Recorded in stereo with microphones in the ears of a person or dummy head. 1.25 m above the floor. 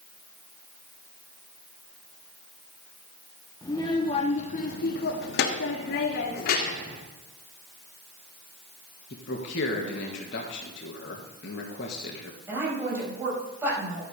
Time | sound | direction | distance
3.6 | a child speaking | 20° left (ahead or behind) | 1.2 m
9.1 | a man speaking | 60° left (ahead or behind) | 1.5 m
12.5 | a woman speaking | 15° right (ahead or behind) | 6 m